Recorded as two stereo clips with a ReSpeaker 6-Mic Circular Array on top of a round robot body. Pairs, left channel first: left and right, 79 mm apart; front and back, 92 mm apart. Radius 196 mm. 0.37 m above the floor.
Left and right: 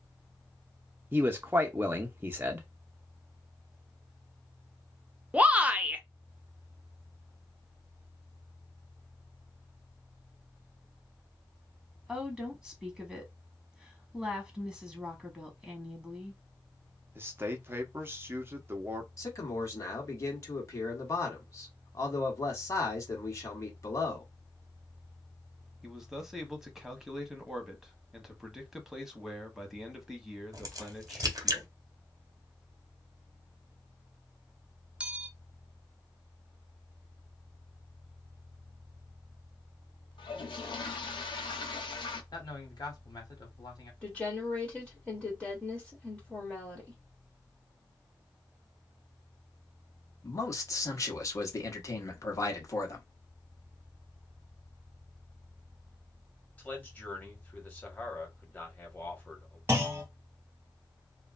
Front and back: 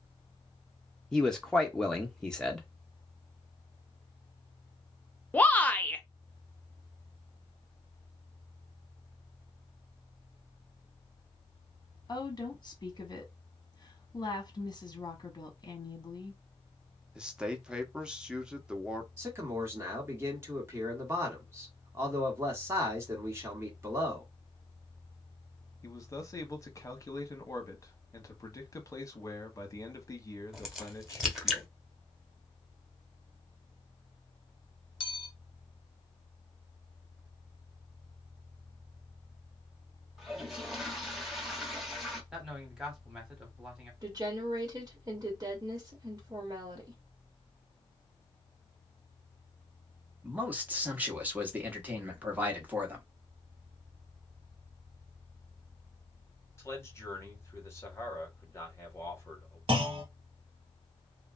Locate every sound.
1.1 s a man speaking: 75° right, 0.8 m
5.3 s a shout: 40° right, 0.9 m
12.1 s a woman speaking: straight ahead, 1.2 m
17.1 s a man speaking: 105° right, 1.0 m
19.2 s a man speaking: 125° left, 1.6 m
25.8 s a man speaking: 5° right, 1.2 m
30.5 s a crack: 95° right, 1.2 m
35.0 s a bell: 15° right, 0.6 m
40.2 s a toilet flushing: 95° left, 0.8 m
42.3 s a man speaking: 100° left, 1.6 m
44.0 s a woman speaking: 165° left, 1.5 m
50.2 s a man speaking: 115° left, 1.2 m
56.6 s a man speaking: 35° left, 1.5 m
59.7 s a clunk: 155° right, 1.0 m